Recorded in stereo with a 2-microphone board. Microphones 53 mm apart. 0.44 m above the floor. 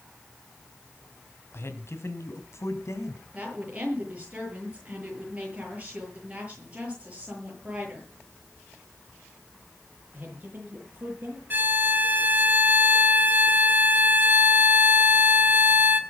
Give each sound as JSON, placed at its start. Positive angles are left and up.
{"t": 1.5, "sound": "a man speaking", "side_deg": 55, "distance_m": 2.5}
{"t": 3.3, "sound": "a woman speaking", "side_deg": -25, "distance_m": 8.5}
{"t": 10.1, "sound": "a man speaking", "side_deg": -35, "distance_m": 9.0}
{"t": 11.5, "sound": "a violin", "side_deg": -40, "distance_m": 1.6}